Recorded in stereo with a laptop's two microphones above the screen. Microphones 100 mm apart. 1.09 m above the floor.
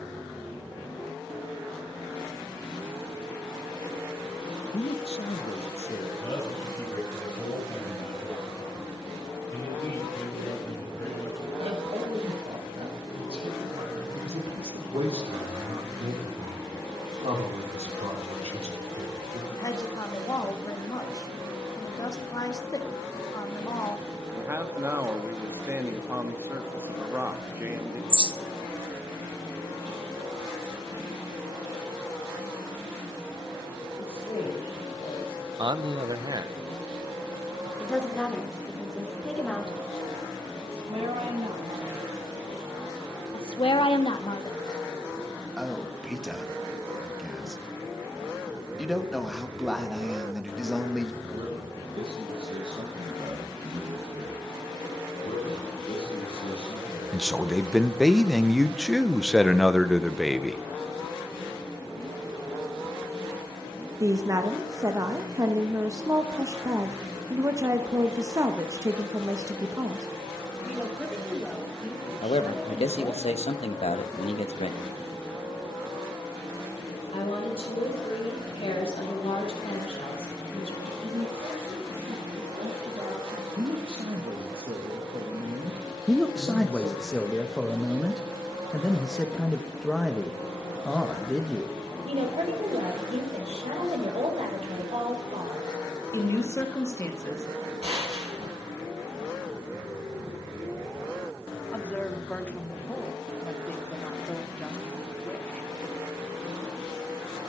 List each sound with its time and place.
4.7 s a man speaking: 80° left, 1.1 m
6.2 s a man speaking: 30° left (ahead or behind), 5.5 m
11.6 s a man speaking: 80° right, 9 m
14.1 s a man speaking: 75° right (ahead or behind), 3.5 m
19.5 s a woman speaking: 40° left (ahead or behind), 1.4 m
24.3 s a man speaking: 20° right (ahead or behind), 1.7 m
28.1 s a bird: 55° right (ahead or behind), 0.9 m
34.0 s a woman speaking: 80° left, 3.5 m
35.6 s a man speaking: 45° right (ahead or behind), 0.7 m
37.8 s a woman speaking: 5° left (ahead or behind), 2.5 m
40.6 s a woman speaking: 75° right (ahead or behind), 8 m
43.3 s a woman speaking: 55° left (ahead or behind), 1.5 m
45.6 s a man speaking: 5° right (ahead or behind), 0.9 m
51.2 s a man speaking: 60° right (ahead or behind), 8.5 m
55.1 s a man speaking: 65° left (ahead or behind), 10 m
57.1 s a man speaking: centre (ahead or behind), 0.7 m
64.0 s a woman speaking: 30° right (ahead or behind), 0.8 m
70.6 s a woman speaking: 5° right (ahead or behind), 3 m
72.2 s a man speaking: 85° left, 0.9 m
77.1 s a woman speaking: 70° left (ahead or behind), 5.5 m
81.0 s a woman speaking: 85° right, 6.5 m
83.6 s a man speaking: 55° right (ahead or behind), 1.4 m
86.1 s a man speaking: 5° left (ahead or behind), 1.2 m
92.0 s a woman speaking: 85° right, 4 m
96.1 s a woman speaking: 30° left (ahead or behind), 1.9 m
97.8 s a gunshot: 85° right, 6 m
101.7 s a woman speaking: 15° left (ahead or behind), 1.7 m